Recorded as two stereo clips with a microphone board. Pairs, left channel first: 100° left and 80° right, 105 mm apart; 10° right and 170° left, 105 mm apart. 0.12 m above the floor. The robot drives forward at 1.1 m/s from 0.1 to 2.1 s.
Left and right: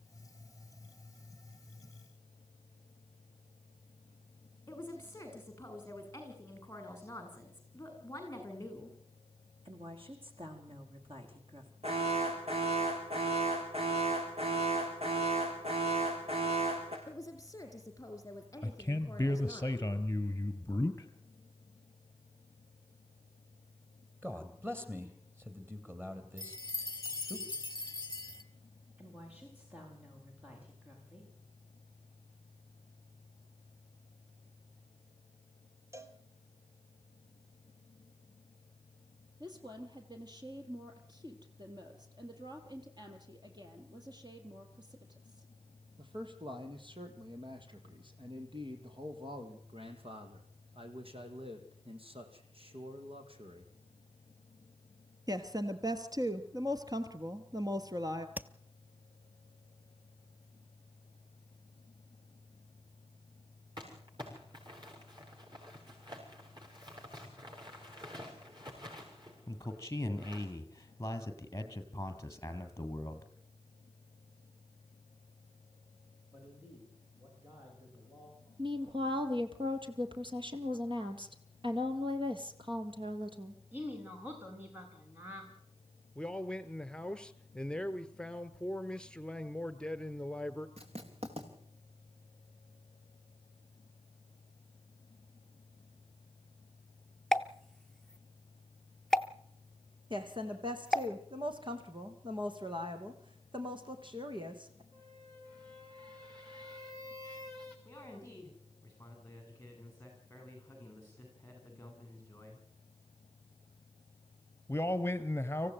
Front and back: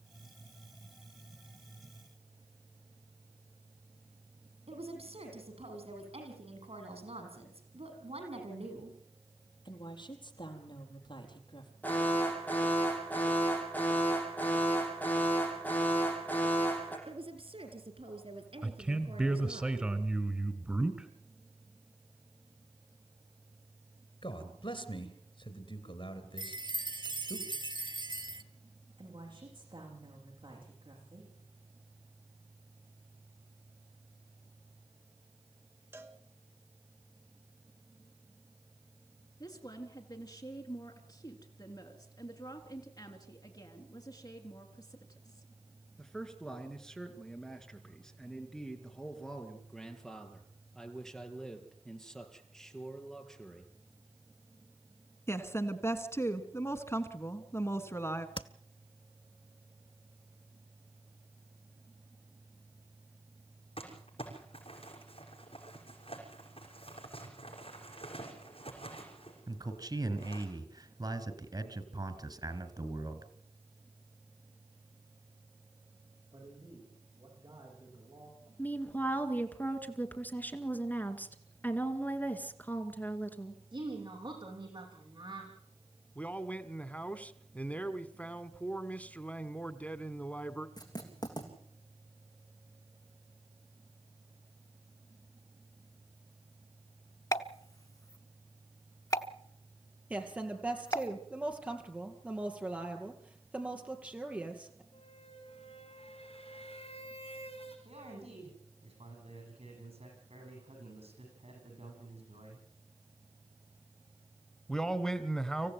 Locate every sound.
4.7 s a woman speaking: 165° left, 7 m
9.7 s a woman speaking: 50° right, 4.5 m
11.8 s an alarm: 85° right, 6 m
17.1 s a woman speaking: 155° left, 3.5 m
18.6 s a man speaking: 110° left, 1.3 m
24.2 s a man speaking: 15° right, 2.5 m
26.4 s a chime: 145° left, 1.5 m
29.0 s a woman speaking: 155° right, 8.5 m
35.9 s a cowbell: 130° right, 1.6 m
39.4 s a woman speaking: 50° right, 2.0 m
46.0 s a man speaking: 95° right, 2.5 m
49.7 s a man speaking: 95° right, 3.5 m
55.3 s a woman speaking: 60° right, 1.3 m
58.4 s tapping: 10° right, 0.7 m
63.8 s crumpling: 35° right, 6.5 m
69.5 s a man speaking: 150° left, 2 m
76.3 s a man speaking: 145° right, 10 m
78.6 s a woman speaking: 80° right, 2 m
83.7 s a woman speaking: 150° right, 6.5 m
86.2 s a man speaking: 35° left, 1.1 m
90.8 s writing: 60° right, 3.5 m
97.3 s a pop: 15° left, 0.8 m
100.1 s a woman speaking: 115° right, 3 m
104.9 s a squeak: 30° right, 4.5 m
107.8 s a man speaking: 170° left, 10 m
114.7 s a man speaking: 70° left, 1.1 m